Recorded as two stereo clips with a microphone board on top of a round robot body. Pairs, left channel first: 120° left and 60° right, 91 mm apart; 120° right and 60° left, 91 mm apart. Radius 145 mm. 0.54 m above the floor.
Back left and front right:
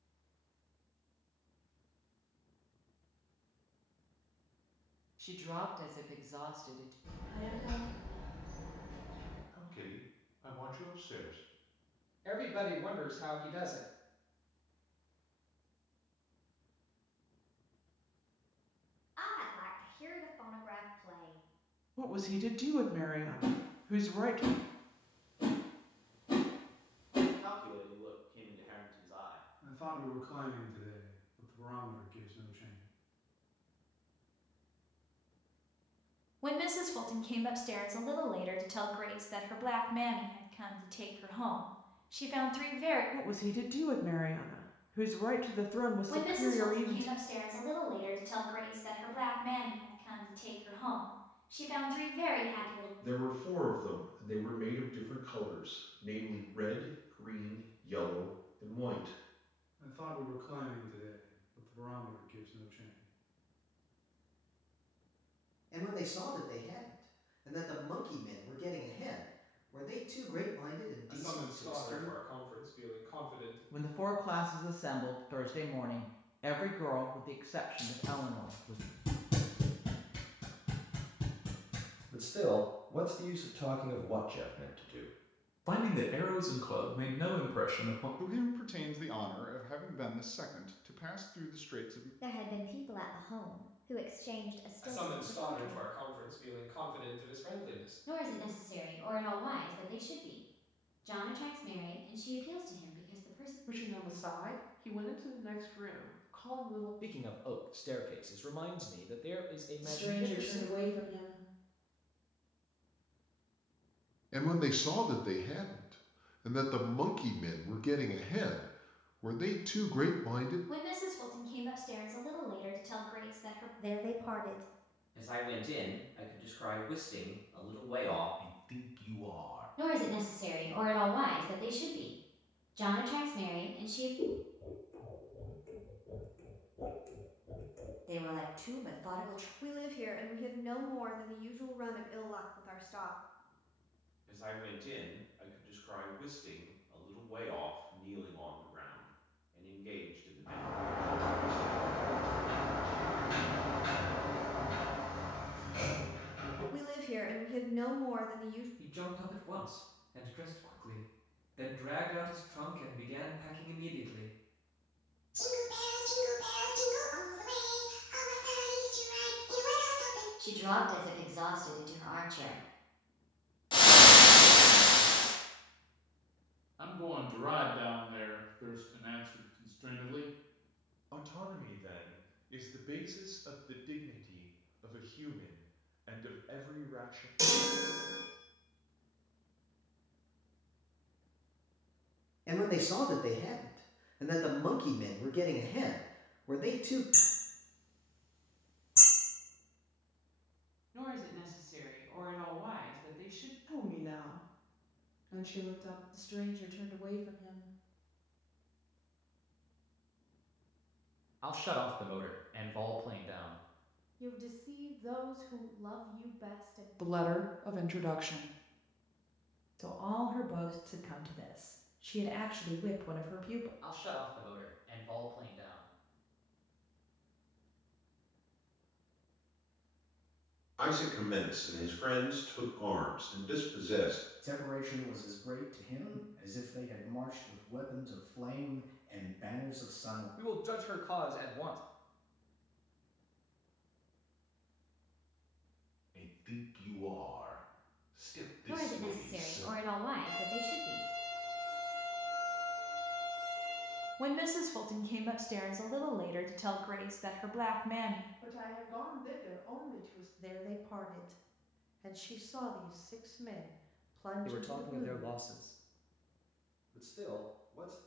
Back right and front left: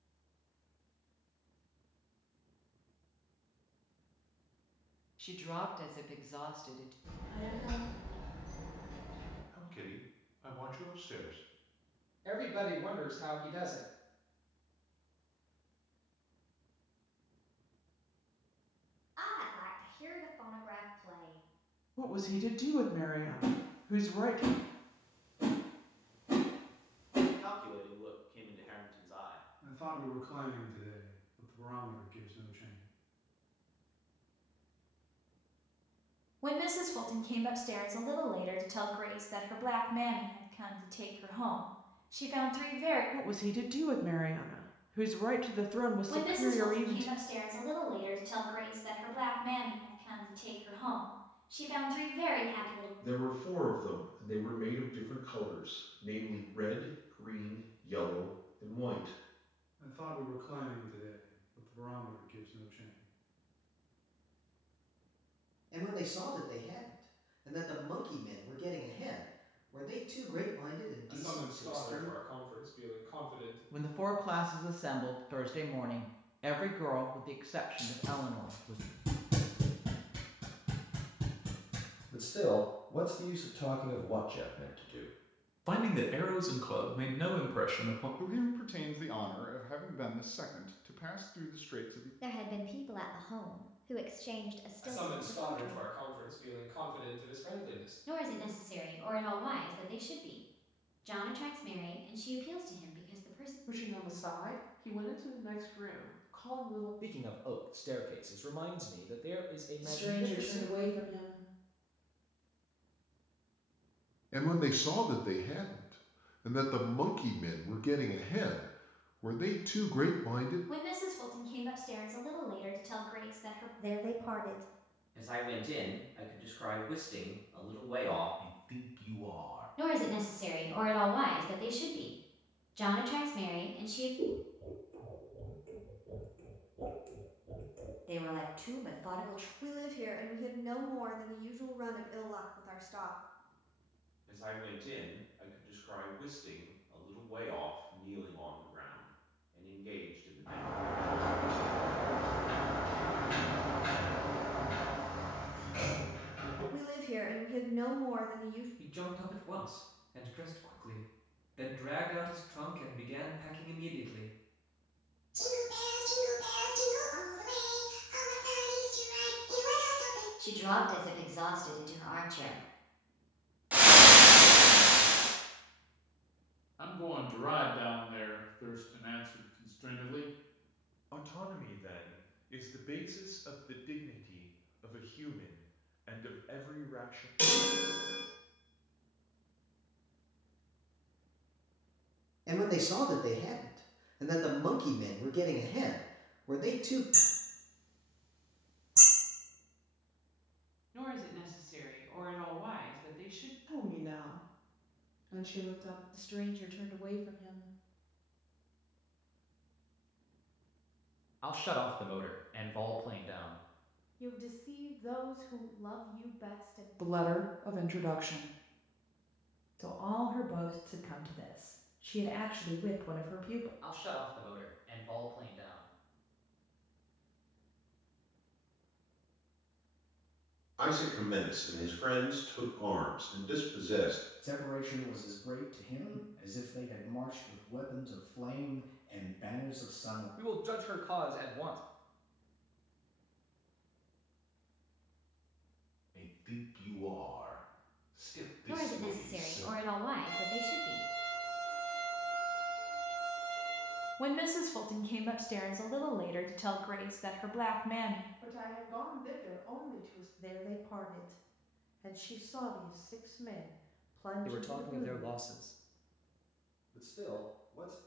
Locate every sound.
5.2 s a woman speaking: 50° right, 0.8 m
7.0 s a child speaking: 110° left, 1.4 m
9.5 s a man speaking: 150° left, 1.3 m
12.2 s a woman speaking: 20° left, 1.5 m
19.2 s a woman speaking: 65° left, 1.2 m
22.0 s a woman speaking: 145° right, 0.8 m
23.4 s a whoosh: 110° left, 2.0 m
27.4 s a man speaking: 35° right, 1.2 m
29.6 s a man speaking: 100° left, 1.6 m
36.4 s a woman speaking: 25° left, 0.9 m
43.1 s a woman speaking: 125° left, 0.6 m
46.1 s a woman speaking: 55° left, 1.7 m
53.0 s a man speaking: 145° right, 1.5 m
59.8 s a man speaking: 5° left, 1.6 m
65.7 s a man speaking: 70° left, 1.5 m
71.1 s a man speaking: 70° left, 1.7 m
73.7 s a woman speaking: 125° left, 0.6 m
77.8 s tape being pulled: 90° left, 1.0 m
82.1 s a man speaking: 135° right, 1.2 m
85.7 s a man speaking: 150° left, 0.7 m
88.2 s a man speaking: 170° right, 0.6 m
92.2 s a woman speaking: 160° left, 0.7 m
94.8 s a man speaking: 50° left, 1.9 m
98.1 s a woman speaking: 155° left, 1.2 m
103.7 s a woman speaking: 165° right, 1.0 m
107.0 s a man speaking: 55° left, 0.7 m
109.8 s a woman speaking: 90° left, 1.6 m
114.3 s a man speaking: 170° right, 0.6 m
120.7 s a woman speaking: 160° left, 1.6 m
123.8 s a woman speaking: 15° left, 0.8 m
125.2 s a man speaking: 130° left, 1.7 m
128.4 s a man speaking: 35° left, 1.0 m
129.8 s a woman speaking: 30° right, 1.4 m
134.2 s scissors: 70° left, 0.7 m
138.1 s a woman speaking: 10° right, 1.0 m
139.6 s a woman speaking: 55° left, 0.7 m
144.3 s a man speaking: 25° left, 1.5 m
150.5 s a sliding door: 165° left, 1.0 m
156.7 s a woman speaking: 30° left, 0.7 m
158.8 s a man speaking: 15° right, 1.2 m
165.3 s singing: 45° left, 1.8 m
170.4 s a woman speaking: 85° right, 1.1 m
173.7 s frying: 130° left, 0.6 m
176.8 s a man speaking: 80° right, 1.1 m
181.1 s a man speaking: 65° right, 0.8 m
187.4 s a chime: 65° right, 0.6 m
192.5 s a man speaking: 65° left, 0.9 m
197.1 s hammering: 105° left, 1.9 m
200.9 s a woman speaking: 15° right, 1.2 m
203.7 s a woman speaking: 80° left, 1.1 m
206.1 s a woman speaking: 165° left, 0.9 m
211.4 s a man speaking: 80° right, 0.7 m
214.2 s a woman speaking: 75° right, 0.7 m
217.0 s a woman speaking: 20° left, 0.7 m
219.8 s a woman speaking: 160° right, 0.7 m
223.8 s a man speaking: 125° left, 1.4 m
230.8 s a man speaking: 45° left, 1.9 m
234.4 s a man speaking: 115° right, 1.1 m
240.4 s a man speaking: 100° left, 0.7 m
246.1 s a man speaking: 170° right, 1.6 m
248.7 s a woman speaking: straight ahead, 0.7 m
250.3 s a violin: 155° right, 0.9 m
254.2 s a woman speaking: 80° right, 0.6 m
258.4 s a woman speaking: 130° left, 1.8 m
260.4 s a woman speaking: 145° right, 0.8 m
264.4 s a man speaking: 175° left, 0.6 m
266.9 s a man speaking: 155° right, 1.7 m